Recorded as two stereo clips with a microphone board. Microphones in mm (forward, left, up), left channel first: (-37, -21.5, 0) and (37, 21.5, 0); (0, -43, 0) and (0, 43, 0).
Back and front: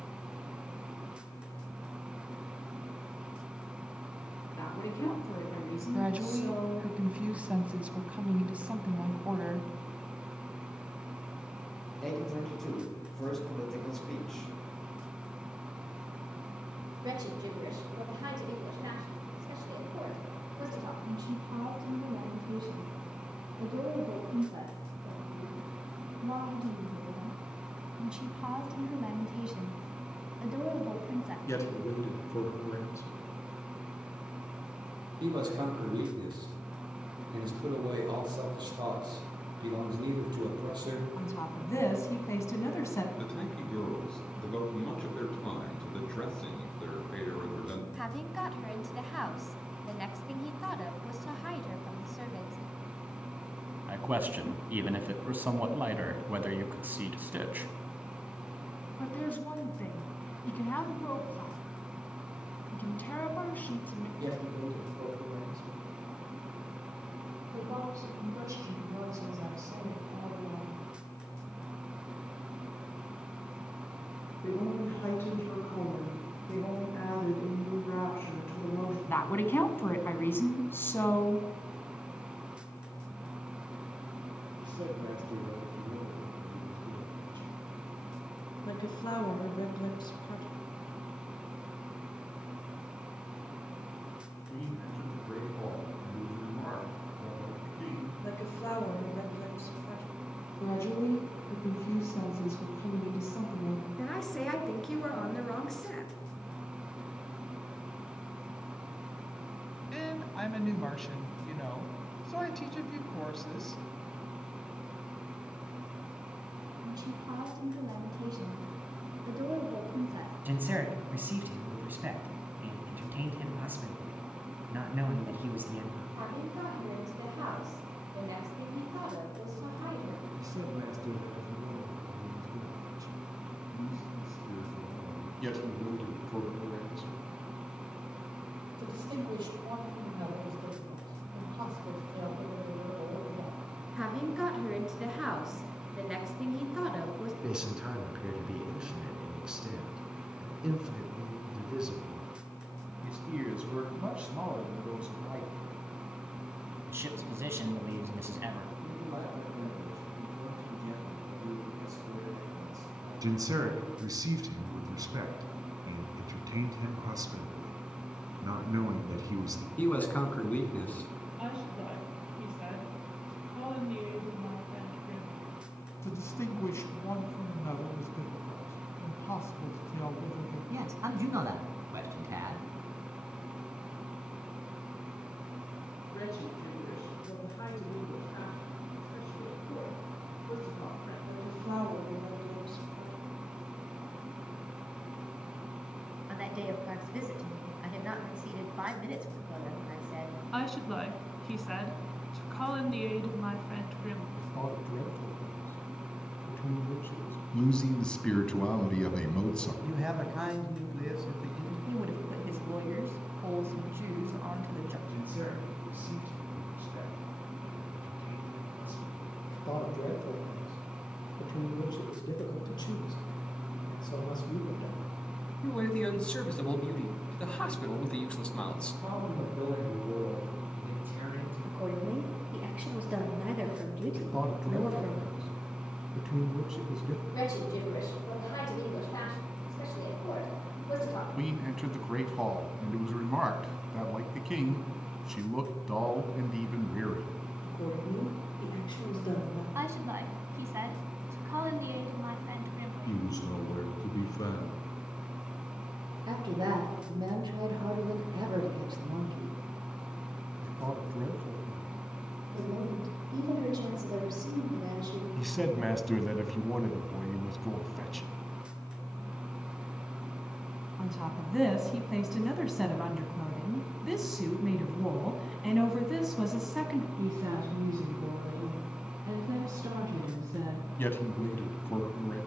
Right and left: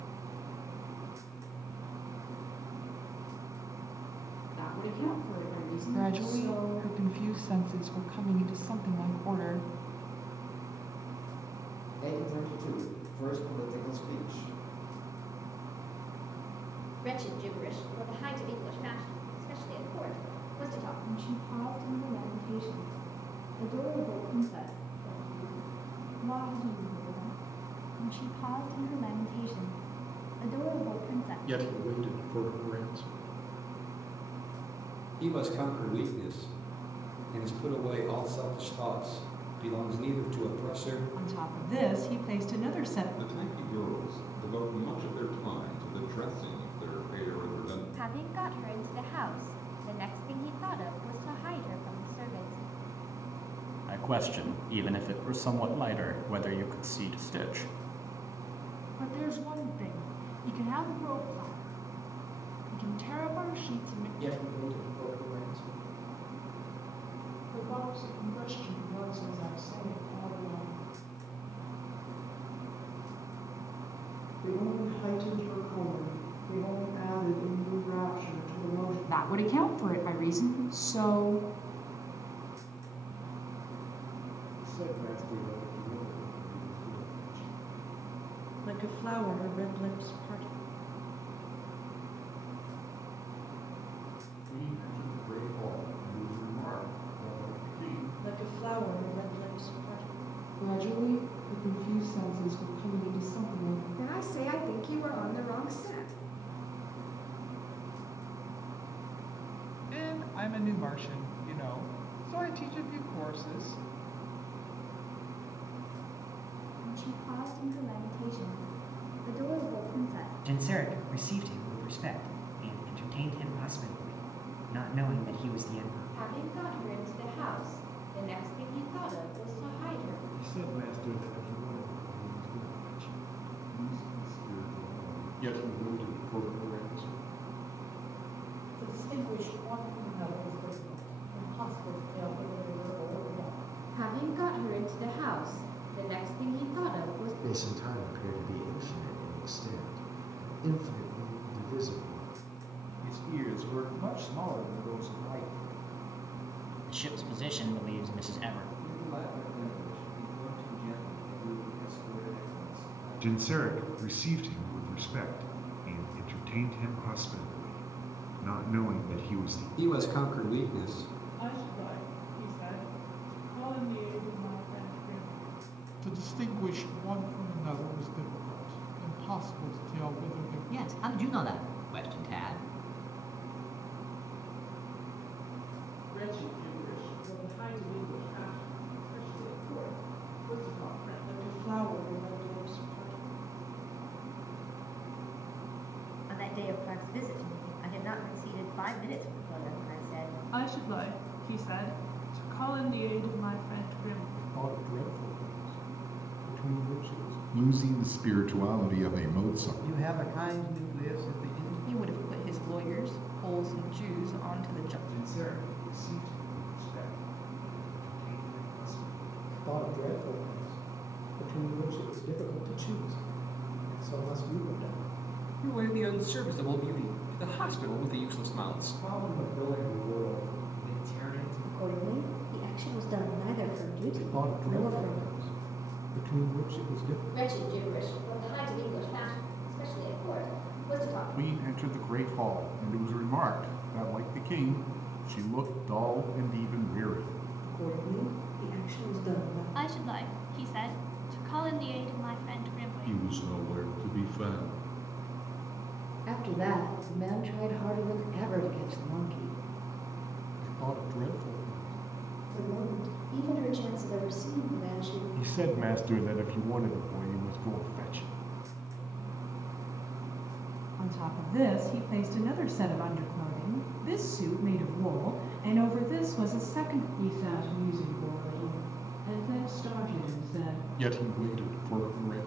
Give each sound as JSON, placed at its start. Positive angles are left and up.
{"t": 4.5, "sound": "a woman speaking", "azimuth_deg": -100, "distance_m": 4.0}
{"t": 5.9, "sound": "a woman speaking", "azimuth_deg": 60, "distance_m": 1.0}
{"t": 12.0, "sound": "a man speaking", "azimuth_deg": -65, "distance_m": 5.5}
{"t": 17.0, "sound": "a woman speaking", "azimuth_deg": 5, "distance_m": 5.0}
{"t": 21.1, "sound": "a woman speaking", "azimuth_deg": 10, "distance_m": 8.0}
{"t": 28.0, "sound": "a woman speaking", "azimuth_deg": -40, "distance_m": 1.4}
{"t": 31.5, "sound": "a man speaking", "azimuth_deg": 165, "distance_m": 2.5}
{"t": 35.2, "sound": "a man speaking", "azimuth_deg": 5, "distance_m": 5.0}
{"t": 41.2, "sound": "a woman speaking", "azimuth_deg": -175, "distance_m": 2.0}
{"t": 43.1, "sound": "a man speaking", "azimuth_deg": -70, "distance_m": 3.5}
{"t": 48.0, "sound": "a woman speaking", "azimuth_deg": 120, "distance_m": 1.2}
{"t": 53.9, "sound": "a man speaking", "azimuth_deg": 75, "distance_m": 1.1}
{"t": 59.0, "sound": "a woman speaking", "azimuth_deg": 150, "distance_m": 1.3}
{"t": 64.2, "sound": "a man speaking", "azimuth_deg": 0, "distance_m": 6.0}
{"t": 67.5, "sound": "a woman speaking", "azimuth_deg": -15, "distance_m": 7.0}
{"t": 74.4, "sound": "a woman speaking", "azimuth_deg": -90, "distance_m": 3.5}
{"t": 79.1, "sound": "a woman speaking", "azimuth_deg": -100, "distance_m": 1.3}
{"t": 84.6, "sound": "a man speaking", "azimuth_deg": 45, "distance_m": 4.5}
{"t": 88.7, "sound": "a woman speaking", "azimuth_deg": -155, "distance_m": 3.0}
{"t": 94.5, "sound": "a man speaking", "azimuth_deg": -60, "distance_m": 3.0}
{"t": 98.2, "sound": "a woman speaking", "azimuth_deg": -95, "distance_m": 3.5}
{"t": 100.6, "sound": "a woman speaking", "azimuth_deg": -95, "distance_m": 5.0}
{"t": 104.0, "sound": "a woman speaking", "azimuth_deg": -65, "distance_m": 2.5}
{"t": 109.9, "sound": "a woman speaking", "azimuth_deg": -70, "distance_m": 1.0}
{"t": 116.8, "sound": "a woman speaking", "azimuth_deg": 50, "distance_m": 2.5}
{"t": 120.5, "sound": "a man speaking", "azimuth_deg": 45, "distance_m": 1.5}
{"t": 126.1, "sound": "a woman speaking", "azimuth_deg": -5, "distance_m": 6.0}
{"t": 130.3, "sound": "a man speaking", "azimuth_deg": 15, "distance_m": 2.5}
{"t": 133.7, "sound": "a man speaking", "azimuth_deg": -120, "distance_m": 1.7}
{"t": 135.4, "sound": "a man speaking", "azimuth_deg": -60, "distance_m": 1.6}
{"t": 138.8, "sound": "a man speaking", "azimuth_deg": 35, "distance_m": 5.5}
{"t": 144.0, "sound": "a woman speaking", "azimuth_deg": 115, "distance_m": 2.5}
{"t": 147.4, "sound": "a man speaking", "azimuth_deg": 110, "distance_m": 2.5}
{"t": 153.0, "sound": "a man speaking", "azimuth_deg": 95, "distance_m": 1.2}
{"t": 156.9, "sound": "a man speaking", "azimuth_deg": 15, "distance_m": 1.5}
{"t": 158.8, "sound": "a man speaking", "azimuth_deg": 25, "distance_m": 1.8}
{"t": 163.2, "sound": "a man speaking", "azimuth_deg": 30, "distance_m": 1.6}
{"t": 169.8, "sound": "a man speaking", "azimuth_deg": -85, "distance_m": 2.0}
{"t": 171.4, "sound": "a woman speaking", "azimuth_deg": -45, "distance_m": 4.5}
{"t": 176.0, "sound": "a man speaking", "azimuth_deg": 180, "distance_m": 1.6}
{"t": 180.7, "sound": "a man speaking", "azimuth_deg": -5, "distance_m": 1.6}
{"t": 186.1, "sound": "a woman speaking", "azimuth_deg": -110, "distance_m": 2.5}
{"t": 191.2, "sound": "a woman speaking", "azimuth_deg": 15, "distance_m": 5.0}
{"t": 196.3, "sound": "a woman speaking", "azimuth_deg": -40, "distance_m": 1.5}
{"t": 200.5, "sound": "a woman speaking", "azimuth_deg": -60, "distance_m": 1.7}
{"t": 204.4, "sound": "a man speaking", "azimuth_deg": -120, "distance_m": 1.3}
{"t": 207.5, "sound": "a man speaking", "azimuth_deg": 140, "distance_m": 1.2}
{"t": 209.8, "sound": "a man speaking", "azimuth_deg": 95, "distance_m": 1.2}
{"t": 211.9, "sound": "a woman speaking", "azimuth_deg": 10, "distance_m": 1.4}
{"t": 215.1, "sound": "a man speaking", "azimuth_deg": -35, "distance_m": 8.0}
{"t": 219.5, "sound": "a man speaking", "azimuth_deg": -125, "distance_m": 4.0}
{"t": 225.6, "sound": "a man speaking", "azimuth_deg": -95, "distance_m": 1.5}
{"t": 229.0, "sound": "a man speaking", "azimuth_deg": -35, "distance_m": 7.0}
{"t": 231.7, "sound": "a woman speaking", "azimuth_deg": 105, "distance_m": 4.0}
{"t": 234.2, "sound": "a man speaking", "azimuth_deg": 105, "distance_m": 1.2}
{"t": 237.3, "sound": "a woman speaking", "azimuth_deg": -110, "distance_m": 6.5}
{"t": 241.4, "sound": "a man speaking", "azimuth_deg": 110, "distance_m": 1.2}
{"t": 247.6, "sound": "a woman speaking", "azimuth_deg": -145, "distance_m": 4.0}
{"t": 249.8, "sound": "a woman speaking", "azimuth_deg": 0, "distance_m": 1.7}
{"t": 253.1, "sound": "a man speaking", "azimuth_deg": -170, "distance_m": 3.0}
{"t": 256.3, "sound": "a woman speaking", "azimuth_deg": 15, "distance_m": 3.0}
{"t": 260.6, "sound": "a man speaking", "azimuth_deg": -5, "distance_m": 1.1}
{"t": 262.5, "sound": "a woman speaking", "azimuth_deg": 5, "distance_m": 7.5}
{"t": 265.4, "sound": "a man speaking", "azimuth_deg": 125, "distance_m": 1.1}
{"t": 271.0, "sound": "a woman speaking", "azimuth_deg": 115, "distance_m": 1.2}
{"t": 277.2, "sound": "a woman speaking", "azimuth_deg": 55, "distance_m": 2.5}
{"t": 281.0, "sound": "a man speaking", "azimuth_deg": -155, "distance_m": 1.1}